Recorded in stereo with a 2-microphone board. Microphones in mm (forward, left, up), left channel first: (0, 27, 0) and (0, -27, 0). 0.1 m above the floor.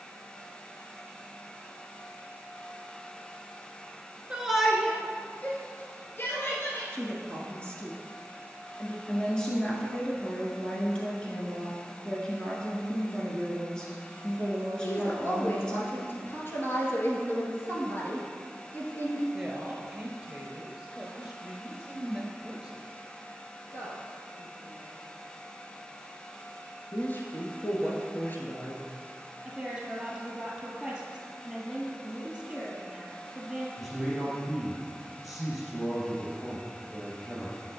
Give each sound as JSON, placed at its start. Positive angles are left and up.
{"t": 4.3, "sound": "a shout", "side_deg": -15, "distance_m": 1.1}
{"t": 6.9, "sound": "a woman speaking", "side_deg": 25, "distance_m": 1.2}
{"t": 9.1, "sound": "a woman speaking", "side_deg": 15, "distance_m": 1.3}
{"t": 14.8, "sound": "a woman speaking", "side_deg": 45, "distance_m": 1.8}
{"t": 19.3, "sound": "a woman speaking", "side_deg": -10, "distance_m": 1.4}
{"t": 23.7, "sound": "a woman speaking", "side_deg": 50, "distance_m": 1.6}
{"t": 26.9, "sound": "a man speaking", "side_deg": 40, "distance_m": 1.4}
{"t": 29.4, "sound": "a woman speaking", "side_deg": -10, "distance_m": 2.0}
{"t": 33.8, "sound": "a man speaking", "side_deg": 0, "distance_m": 3.0}